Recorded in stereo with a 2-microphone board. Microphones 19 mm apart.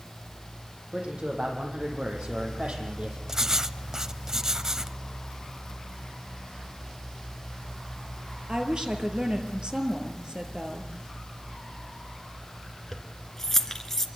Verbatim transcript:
Put into about one hundred words your impression of the affair. I wish I could learn it from someone, said Belle.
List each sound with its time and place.
0.9 s a man speaking: 65° right (ahead or behind), 9 m
3.3 s writing: 30° right (ahead or behind), 0.9 m
8.5 s a woman speaking: 50° right (ahead or behind), 5.5 m
12.9 s keys jangling: 15° left (ahead or behind), 2.5 m